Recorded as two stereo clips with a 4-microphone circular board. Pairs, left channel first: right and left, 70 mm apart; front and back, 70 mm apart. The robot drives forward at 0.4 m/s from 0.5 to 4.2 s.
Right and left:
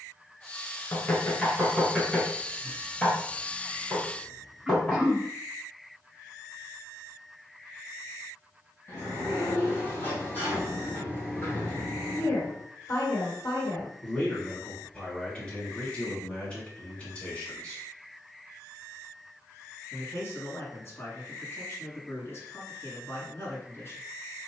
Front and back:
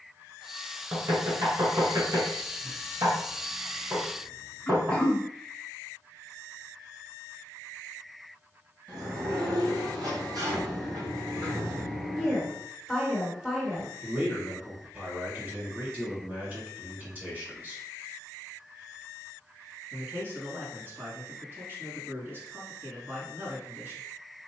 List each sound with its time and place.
0.9 s knocking: 160° right, 1.7 m; by 5.0 s 170° right, 3 m
4.7 s throat clearing: 40° left, 1.0 m
8.9 s a sliding door: 150° right, 2 m
12.2 s a woman speaking: 100° right, 2 m
14.0 s a man speaking: 150° right, 1.7 m
19.9 s a man speaking: 130° right, 1.8 m